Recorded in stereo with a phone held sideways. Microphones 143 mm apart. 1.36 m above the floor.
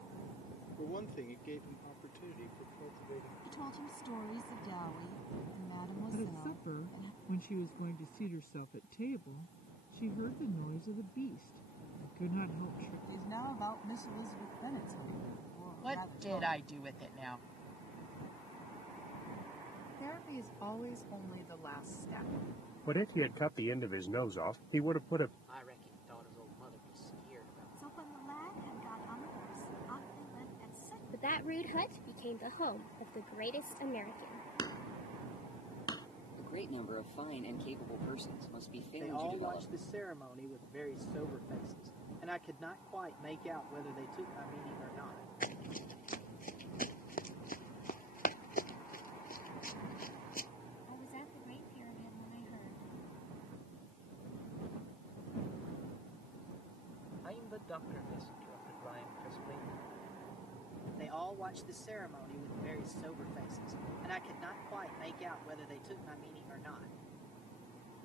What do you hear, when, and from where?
0.8 s a man speaking: 80° left
3.5 s a woman speaking: 30° left (ahead or behind)
6.1 s a woman speaking: 90° left
13.1 s a woman speaking: 20° left (ahead or behind)
15.8 s a woman speaking: 5° right (ahead or behind)
20.0 s a woman speaking: 20° left (ahead or behind)
22.9 s a man speaking: 25° left (ahead or behind)
25.5 s a man speaking: centre (ahead or behind)
27.8 s a woman speaking: 10° left (ahead or behind)
31.1 s a woman speaking: 70° left (ahead or behind)
34.6 s hammering: 25° left (ahead or behind)
36.4 s a man speaking: 50° left (ahead or behind)
39.0 s a man speaking: centre (ahead or behind)
45.4 s running footsteps: 70° left (ahead or behind); by 50.5 s 80° left
50.9 s a woman speaking: 55° left (ahead or behind)
57.2 s a man speaking: 5° left (ahead or behind)
61.0 s a man speaking: centre (ahead or behind)